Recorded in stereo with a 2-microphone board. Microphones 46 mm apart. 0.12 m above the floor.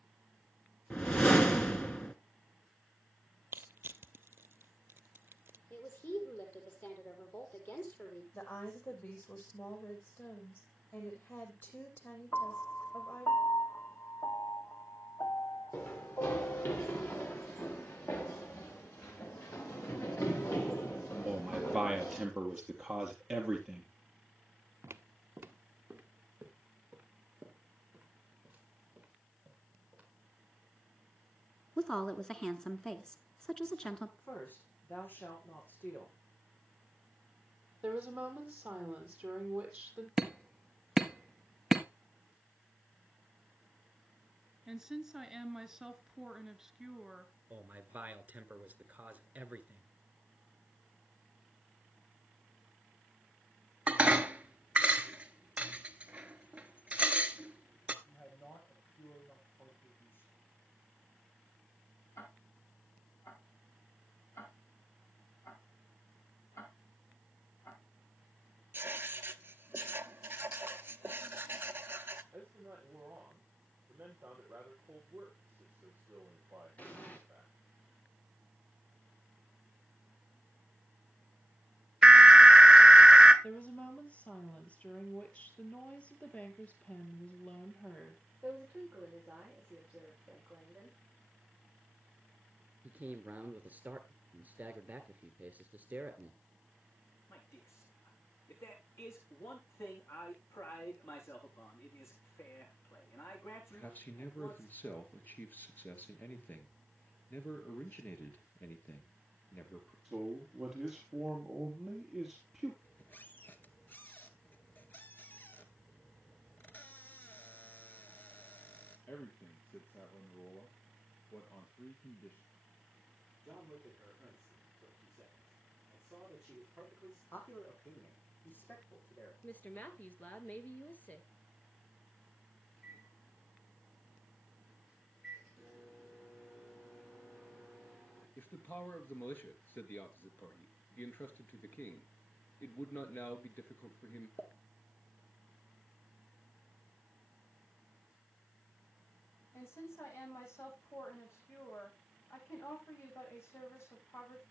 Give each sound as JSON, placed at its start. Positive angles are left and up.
{"t": 0.9, "sound": "a whoosh", "side_deg": 30, "distance_m": 1.1}
{"t": 3.5, "sound": "crushing", "side_deg": -55, "distance_m": 0.7}
{"t": 5.7, "sound": "a woman speaking", "side_deg": 50, "distance_m": 4.0}
{"t": 8.3, "sound": "a woman speaking", "side_deg": 50, "distance_m": 5.5}
{"t": 12.3, "sound": "a piano", "side_deg": 70, "distance_m": 0.5}
{"t": 15.7, "sound": "running footsteps", "side_deg": 55, "distance_m": 4.0}
{"t": 21.2, "sound": "a man speaking", "side_deg": -10, "distance_m": 2.5}
{"t": 24.8, "sound": "footsteps", "side_deg": -85, "distance_m": 0.6}
{"t": 31.8, "sound": "a woman speaking", "side_deg": 15, "distance_m": 1.2}
{"t": 34.2, "sound": "a woman speaking", "side_deg": 40, "distance_m": 6.0}
{"t": 37.8, "sound": "a woman speaking", "side_deg": -30, "distance_m": 4.5}
{"t": 40.2, "sound": "hammering", "side_deg": -5, "distance_m": 1.7}
{"t": 44.7, "sound": "a woman speaking", "side_deg": -10, "distance_m": 1.3}
{"t": 47.5, "sound": "a man speaking", "side_deg": -35, "distance_m": 1.2}
{"t": 53.9, "sound": "dishes clattering", "side_deg": -30, "distance_m": 1.0}
{"t": 58.0, "sound": "a man speaking", "side_deg": 45, "distance_m": 7.5}
{"t": 62.2, "sound": "ticking", "side_deg": 70, "distance_m": 6.0}
{"t": 68.7, "sound": "writing", "side_deg": -50, "distance_m": 0.6}
{"t": 72.3, "sound": "a man speaking", "side_deg": -45, "distance_m": 8.5}
{"t": 76.8, "sound": "an explosion", "side_deg": 35, "distance_m": 3.5}
{"t": 82.0, "sound": "an alarm", "side_deg": -15, "distance_m": 1.1}
{"t": 83.4, "sound": "a woman speaking", "side_deg": 30, "distance_m": 2.5}
{"t": 88.4, "sound": "a woman speaking", "side_deg": -10, "distance_m": 7.5}
{"t": 92.8, "sound": "a man speaking", "side_deg": -35, "distance_m": 1.5}
{"t": 97.3, "sound": "a man speaking", "side_deg": 75, "distance_m": 7.5}
{"t": 103.7, "sound": "a man speaking", "side_deg": 40, "distance_m": 2.5}
{"t": 110.0, "sound": "a man speaking", "side_deg": -10, "distance_m": 3.5}
{"t": 112.8, "sound": "a squeak", "side_deg": 45, "distance_m": 1.5}
{"t": 119.1, "sound": "a man speaking", "side_deg": 45, "distance_m": 2.5}
{"t": 123.4, "sound": "a man speaking", "side_deg": -15, "distance_m": 8.0}
{"t": 127.3, "sound": "a man speaking", "side_deg": 40, "distance_m": 5.5}
{"t": 129.4, "sound": "a woman speaking", "side_deg": 35, "distance_m": 1.8}
{"t": 132.8, "sound": "a microwave", "side_deg": 0, "distance_m": 8.0}
{"t": 138.4, "sound": "a man speaking", "side_deg": 50, "distance_m": 2.0}
{"t": 144.4, "sound": "a pop", "side_deg": 50, "distance_m": 1.7}
{"t": 149.5, "sound": "a woman speaking", "side_deg": 70, "distance_m": 7.5}